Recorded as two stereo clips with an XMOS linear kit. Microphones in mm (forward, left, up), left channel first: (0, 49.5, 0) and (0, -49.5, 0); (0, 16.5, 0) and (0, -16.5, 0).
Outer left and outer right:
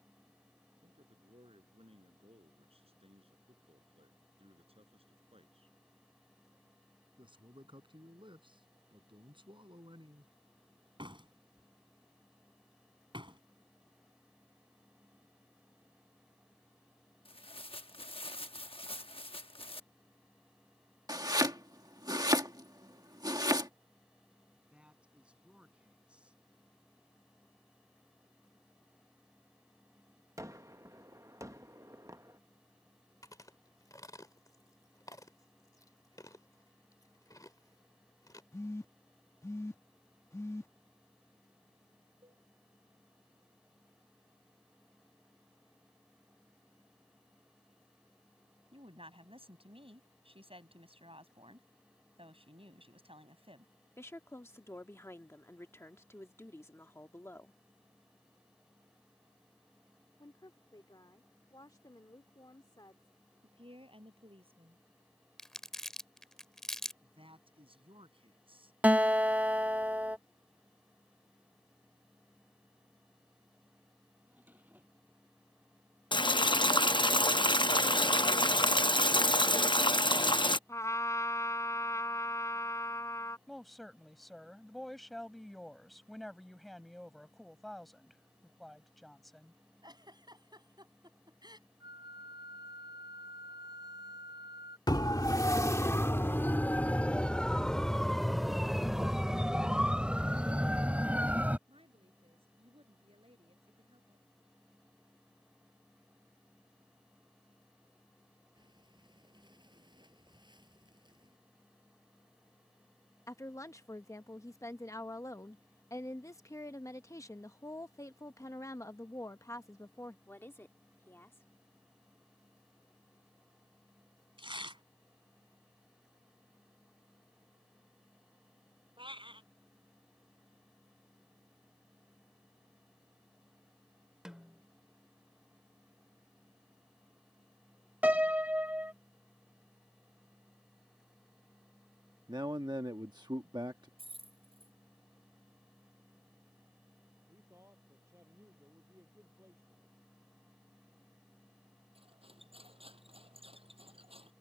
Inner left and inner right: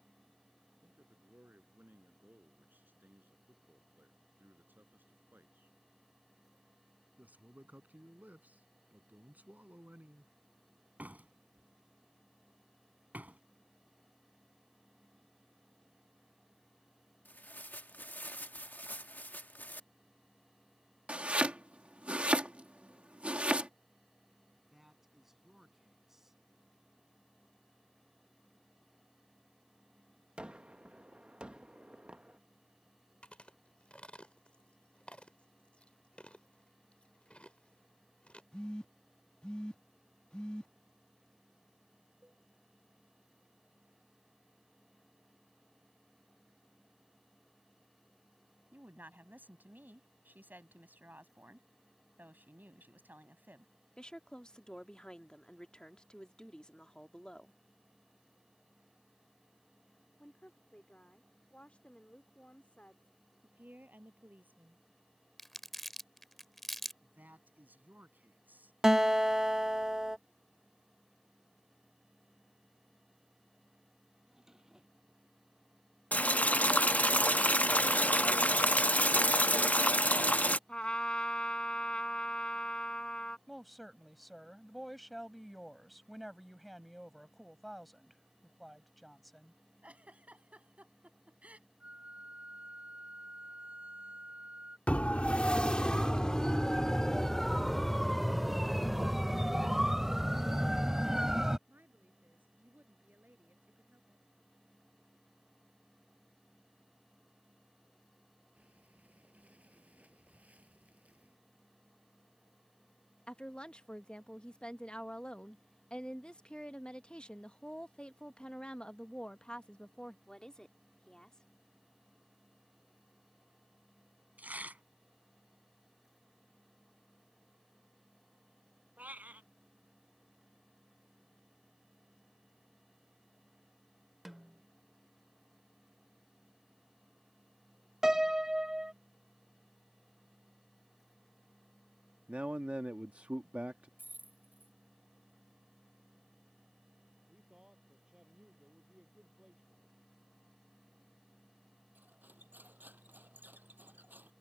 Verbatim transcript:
Think of the glory of winning a goal which sustains a football player through the toughest of fights. Just hold the cup to your lips, but don't swallow any. You would not have listened to me, she said to Mister Osborne, though she knew she was telling a fib. Fisher closed the door behind them and returned to his duties in the hall below. When perfectly dry, wash them in lukewarm suds. The peer and the policeman. That is your case. Most certainly, sir. The boy shall be yours, whenever you hand me over a cool thousand, replied Johnson. After lunch, for example, he spends an hour alone, and in this period of meditation, the whole fateful panorama of the war passes before him. What is it? He asked. Now and then it would swoop back to... We thought that Chattanooga would be a good place for it.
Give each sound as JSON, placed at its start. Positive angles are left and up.
{"t": 0.8, "sound": "a man speaking", "side_deg": -85}
{"t": 7.2, "sound": "a man speaking", "side_deg": -60}
{"t": 11.0, "sound": "a door slam", "side_deg": -55}
{"t": 17.2, "sound": "tearing paper", "side_deg": 70}
{"t": 21.1, "sound": "chopping", "side_deg": -40}
{"t": 24.6, "sound": "a man speaking", "side_deg": -10}
{"t": 30.4, "sound": "a gunshot", "side_deg": -35}
{"t": 33.2, "sound": "chewing", "side_deg": 40}
{"t": 38.5, "sound": "a phone buzzing", "side_deg": 30}
{"t": 42.2, "sound": "a cowbell", "side_deg": -70}
{"t": 48.7, "sound": "a woman speaking", "side_deg": -75}
{"t": 54.0, "sound": "a woman speaking", "side_deg": 25}
{"t": 60.2, "sound": "a woman speaking", "side_deg": 45}
{"t": 63.4, "sound": "a woman speaking", "side_deg": -70}
{"t": 65.4, "sound": "crumpling", "side_deg": 5}
{"t": 67.0, "sound": "a man speaking", "side_deg": -70}
{"t": 68.8, "sound": "a guitar", "side_deg": -15}
{"t": 74.3, "sound": "a drawer", "side_deg": -15}
{"t": 76.1, "sound": "boiling", "side_deg": 55}
{"t": 80.7, "sound": "a trumpet", "side_deg": 35}
{"t": 83.5, "sound": "a woman speaking", "side_deg": 0}
{"t": 89.8, "sound": "a giggle", "side_deg": -45}
{"t": 91.8, "sound": "a flute", "side_deg": -50}
{"t": 94.9, "sound": "a siren", "side_deg": 45}
{"t": 101.7, "sound": "a woman speaking", "side_deg": -80}
{"t": 108.5, "sound": "breathing", "side_deg": -50}
{"t": 113.3, "sound": "a woman speaking", "side_deg": 30}
{"t": 120.3, "sound": "a woman speaking", "side_deg": 25}
{"t": 124.4, "sound": "tearing paper", "side_deg": -60}
{"t": 129.0, "sound": "a cat meowing", "side_deg": -60}
{"t": 134.2, "sound": "a snare drum", "side_deg": -5}
{"t": 138.0, "sound": "a piano", "side_deg": -15}
{"t": 142.3, "sound": "a man speaking", "side_deg": -45}
{"t": 144.0, "sound": "keys jangling", "side_deg": -75}
{"t": 147.3, "sound": "a man speaking", "side_deg": -25}
{"t": 151.9, "sound": "cutlery clinking", "side_deg": -75}